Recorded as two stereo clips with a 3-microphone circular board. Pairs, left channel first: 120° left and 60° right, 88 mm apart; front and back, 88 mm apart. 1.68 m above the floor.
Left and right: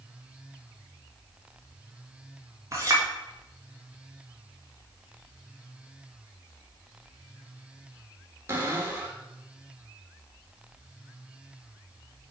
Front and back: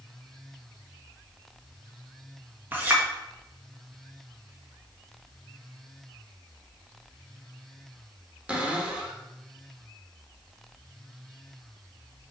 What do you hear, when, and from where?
2.7 s a clink: 110° right, 1.9 m
8.5 s a cupboard door: 110° right, 1.7 m